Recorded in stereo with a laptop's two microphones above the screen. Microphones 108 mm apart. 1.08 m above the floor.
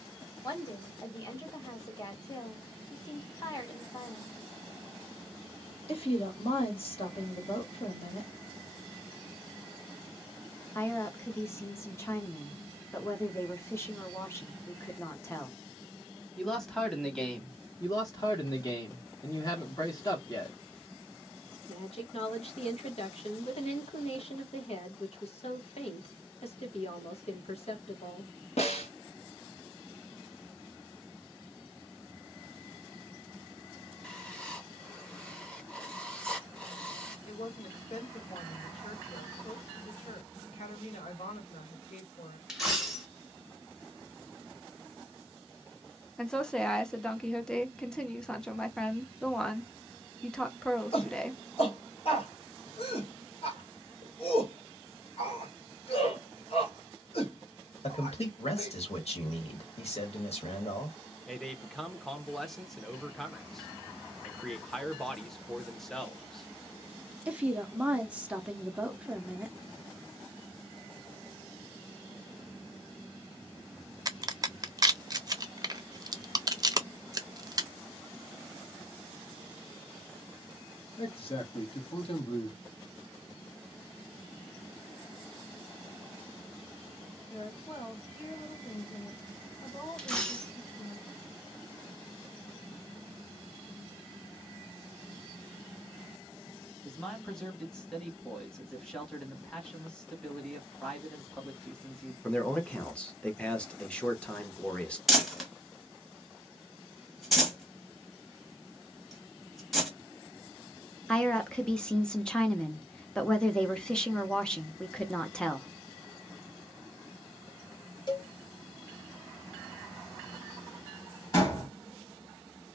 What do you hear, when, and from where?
0.4 s a woman speaking: 40° left (ahead or behind), 1.3 m
5.9 s a woman speaking: 60° left (ahead or behind), 1.3 m
10.8 s a woman speaking: 25° left (ahead or behind), 0.7 m
16.4 s a man speaking: 5° left (ahead or behind), 1.2 m
17.8 s a man speaking: 35° left (ahead or behind), 0.9 m
21.7 s a woman speaking: 70° left (ahead or behind), 0.9 m
28.6 s a snare drum: 75° left (ahead or behind), 0.8 m
34.0 s writing: 10° left (ahead or behind), 0.8 m
37.3 s a woman speaking: 75° left (ahead or behind), 1.4 m
42.5 s a dropped coin: 5° right (ahead or behind), 0.8 m
46.2 s a woman speaking: 5° left (ahead or behind), 0.5 m
50.9 s a shout: 55° left (ahead or behind), 1.3 m
57.8 s a man speaking: 70° left (ahead or behind), 1.5 m
61.3 s a man speaking: 5° left (ahead or behind), 0.7 m
67.2 s a woman speaking: 10° right (ahead or behind), 0.6 m
74.0 s a crack: 35° right (ahead or behind), 0.5 m
81.0 s a man speaking: 55° left (ahead or behind), 1.0 m
87.3 s a woman speaking: 50° left (ahead or behind), 1.3 m
90.0 s a dropped coin: 10° left (ahead or behind), 0.6 m
96.8 s a man speaking: 5° left (ahead or behind), 0.9 m
102.2 s a man speaking: 10° left (ahead or behind), 0.7 m
105.1 s crumpling: centre (ahead or behind), 0.9 m
111.1 s a woman speaking: 5° left (ahead or behind), 0.6 m
118.1 s a cowbell: 45° left (ahead or behind), 0.7 m
121.3 s a door slam: 25° left (ahead or behind), 1.2 m